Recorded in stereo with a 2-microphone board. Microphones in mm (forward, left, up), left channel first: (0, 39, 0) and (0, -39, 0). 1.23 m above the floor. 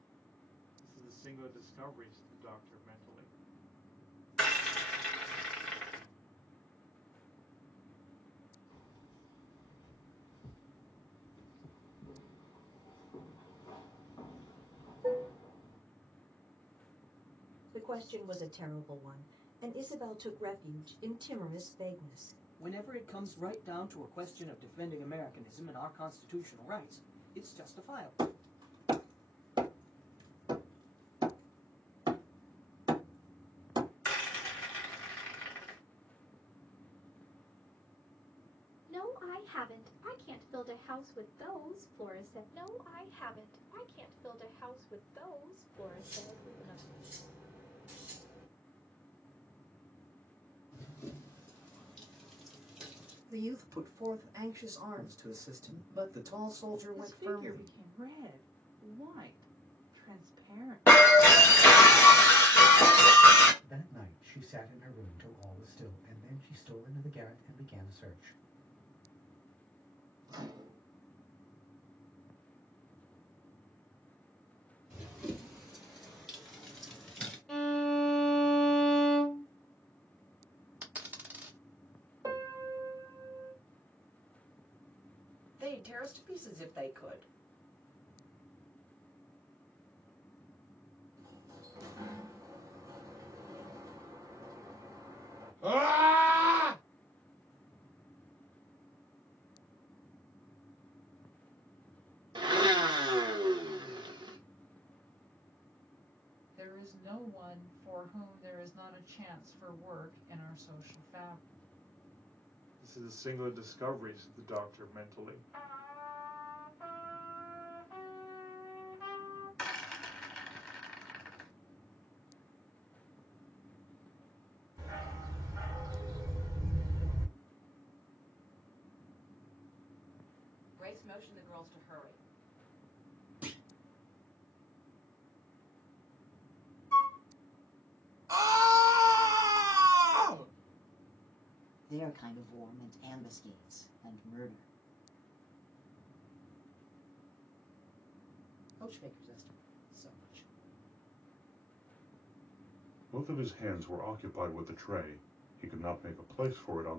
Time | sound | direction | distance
0.8 | a man speaking | 15° right (ahead or behind) | 1.9 m
4.4 | a rattle | 10° left (ahead or behind) | 1.3 m
8.7 | keys jangling | 55° left (ahead or behind) | 0.9 m
15.0 | dishes clattering | 70° right (ahead or behind) | 0.8 m
17.7 | a woman speaking | 75° right (ahead or behind) | 1.0 m
22.6 | a man speaking | 30° left (ahead or behind) | 1.4 m
28.2 | hammering | 80° right | 1.2 m
34.0 | a rattle | 25° left (ahead or behind) | 1.5 m
38.9 | a woman speaking | 20° right (ahead or behind) | 1.4 m
42.5 | a woman speaking | 15° left (ahead or behind) | 0.6 m
45.8 | cutlery clinking | 20° right (ahead or behind) | 1.4 m
50.7 | running footsteps | 30° left (ahead or behind) | 1.7 m
53.3 | a man speaking | 45° right (ahead or behind) | 0.9 m
57.0 | a woman speaking | 65° right (ahead or behind) | 1.0 m
60.9 | breaking glass | 30° left (ahead or behind) | 1.0 m
63.6 | a man speaking | 20° right (ahead or behind) | 1.7 m
70.3 | a microwave | 60° right (ahead or behind) | 0.6 m
74.9 | running footsteps | 10° right (ahead or behind) | 1.8 m
77.5 | a violin | 5° left (ahead or behind) | 0.6 m
80.8 | a dropped coin | 20° right (ahead or behind) | 0.7 m
82.2 | a piano | 45° right (ahead or behind) | 1.3 m
85.6 | a woman speaking | 15° right (ahead or behind) | 1.8 m
91.2 | a sliding door | 45° right (ahead or behind) | 0.9 m
95.6 | a scream | 25° right (ahead or behind) | 1.4 m
102.3 | a blender | 80° right | 0.6 m
106.6 | a woman speaking | 40° right (ahead or behind) | 1.3 m
112.8 | a man speaking | 40° right (ahead or behind) | 1.0 m
115.5 | a trumpet | 15° right (ahead or behind) | 1.8 m
119.6 | a rattle | 10° left (ahead or behind) | 0.9 m
124.8 | a dog barking | 50° right (ahead or behind) | 1.4 m
130.8 | a woman speaking | 20° right (ahead or behind) | 1.7 m
133.4 | a clunk | 20° right (ahead or behind) | 0.7 m
136.9 | a flute | 25° left (ahead or behind) | 0.6 m
138.3 | a scream | 45° right (ahead or behind) | 0.7 m
141.9 | a man speaking | 45° left (ahead or behind) | 0.9 m
148.8 | a man speaking | 20° right (ahead or behind) | 1.0 m
153.1 | a man speaking | 35° right (ahead or behind) | 1.0 m